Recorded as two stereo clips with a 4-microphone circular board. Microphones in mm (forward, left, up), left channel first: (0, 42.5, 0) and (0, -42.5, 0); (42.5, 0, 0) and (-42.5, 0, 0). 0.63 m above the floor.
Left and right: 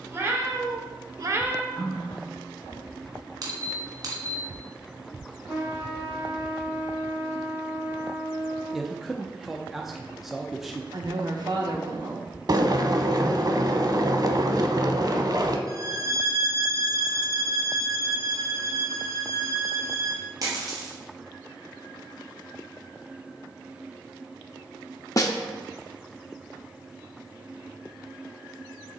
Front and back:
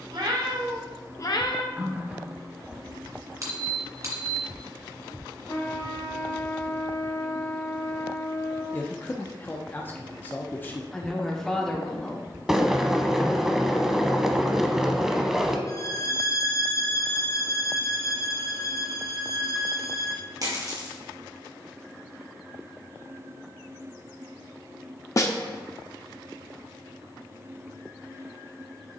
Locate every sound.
0.1 s a cat meowing: 150° right, 1.3 m; by 1.7 s 15° right, 1.0 m
1.8 s a running tap: 105° left, 1.2 m
3.4 s a squeak: 130° right, 2 m
5.5 s a trumpet: 35° right, 2.5 m
8.7 s a man speaking: 5° right, 0.5 m
10.9 s a woman speaking: 85° right, 1.3 m
12.5 s boiling: 95° right, 0.7 m
15.7 s a violin: 45° right, 0.9 m
20.4 s a dropped coin: 135° right, 2.5 m
25.2 s a snare drum: 50° left, 0.8 m